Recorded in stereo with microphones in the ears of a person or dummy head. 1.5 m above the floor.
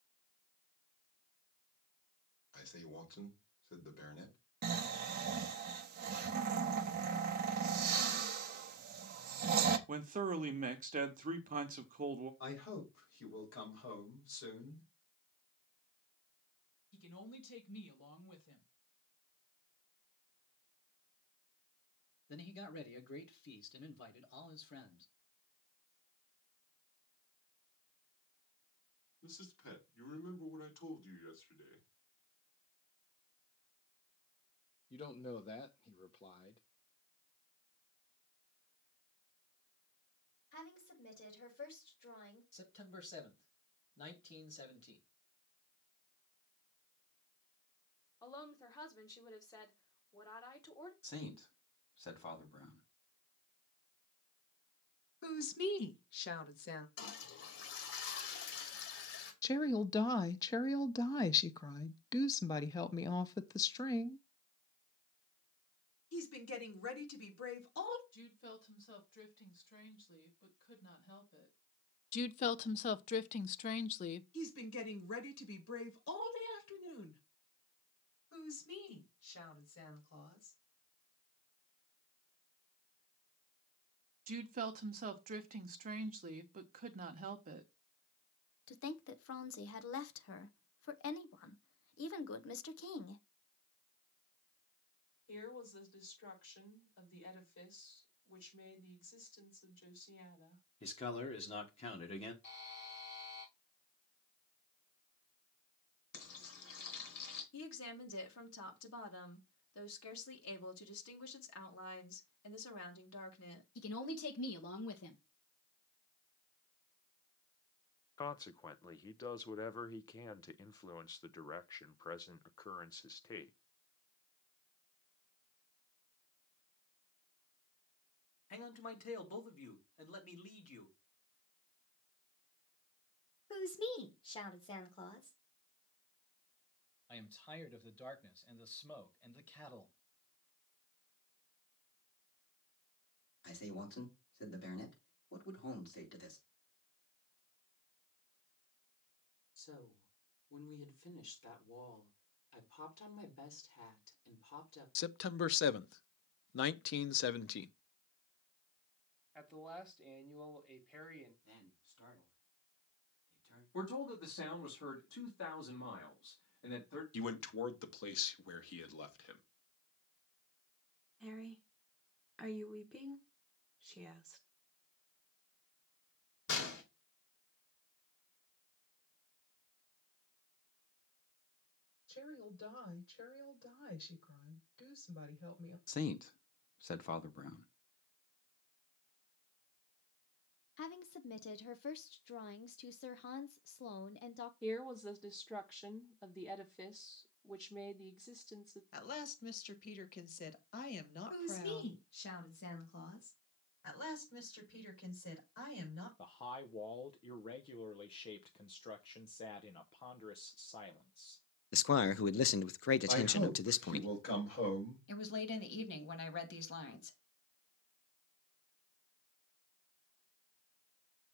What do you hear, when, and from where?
2.5 s a man speaking: 50° left (ahead or behind), 3.5 m
4.6 s snoring: 45° right (ahead or behind), 0.7 m
9.9 s a man speaking: 35° right (ahead or behind), 1.0 m
12.4 s a man speaking: 75° left (ahead or behind), 3.5 m
16.9 s a woman speaking: 85° left, 2.5 m
22.3 s a man speaking: 70° left (ahead or behind), 1.7 m
29.2 s a man speaking: 70° left (ahead or behind), 3.5 m
34.9 s a man speaking: 30° left (ahead or behind), 0.8 m
40.5 s a woman speaking: 55° left (ahead or behind), 5 m
42.5 s a man speaking: 40° left (ahead or behind), 2.5 m
48.2 s a woman speaking: 20° left (ahead or behind), 1.3 m
51.0 s a man speaking: 35° left (ahead or behind), 2.5 m
55.2 s a woman speaking: 60° left (ahead or behind), 1.2 m
57.0 s a toilet flushing: 75° left (ahead or behind), 2 m
59.4 s a woman speaking: 20° left (ahead or behind), 0.6 m
66.1 s a woman speaking: 80° left, 2.5 m
68.1 s a woman speaking: 50° left (ahead or behind), 3 m
72.1 s a woman speaking: 40° left (ahead or behind), 0.6 m
74.3 s a woman speaking: 80° left, 2 m
78.3 s a woman speaking: 75° left (ahead or behind), 3.5 m
84.3 s a woman speaking: 35° right (ahead or behind), 0.9 m
88.7 s a woman speaking: 75° left (ahead or behind), 0.9 m
95.3 s a woman speaking: 65° left (ahead or behind), 5 m
100.8 s a man speaking: 35° left (ahead or behind), 1.6 m
102.4 s a buzzer: 45° left (ahead or behind), 3 m
106.1 s frying: 65° left (ahead or behind), 3 m
107.5 s a woman speaking: 85° left, 2 m
113.8 s a woman speaking: 85° left, 1.3 m
118.2 s a man speaking: 25° left (ahead or behind), 0.6 m
128.5 s a man speaking: 45° left (ahead or behind), 1.9 m
133.5 s a woman speaking: 30° left (ahead or behind), 1.6 m
137.1 s a man speaking: 5° left (ahead or behind), 1.5 m
143.4 s a man speaking: 60° left (ahead or behind), 4 m
149.6 s a woman speaking: 75° left (ahead or behind), 5.5 m
154.9 s a man speaking: 65° left (ahead or behind), 0.5 m
159.3 s a man speaking: centre (ahead or behind), 1.4 m
161.4 s a man speaking: 70° left (ahead or behind), 5 m
163.7 s a man speaking: 75° left (ahead or behind), 2.5 m
167.1 s a man speaking: 80° left, 1.5 m
171.2 s a woman speaking: 5° left (ahead or behind), 1.1 m
176.5 s a gunshot: 70° left (ahead or behind), 3 m
182.1 s a woman speaking: 65° left (ahead or behind), 5.5 m
185.9 s a man speaking: 45° left (ahead or behind), 0.6 m
190.8 s a woman speaking: 65° left (ahead or behind), 0.6 m
194.6 s a woman speaking: centre (ahead or behind), 0.9 m
198.9 s a woman speaking: 50° left (ahead or behind), 1.5 m
201.3 s a woman speaking: 60° left (ahead or behind), 2 m
203.8 s a woman speaking: 65° left (ahead or behind), 5.5 m
206.2 s a man speaking: 30° left (ahead or behind), 0.6 m
211.7 s a man speaking: 65° left (ahead or behind), 0.5 m
213.1 s a man speaking: 50° left (ahead or behind), 5 m
215.1 s a woman speaking: 70° left (ahead or behind), 2.0 m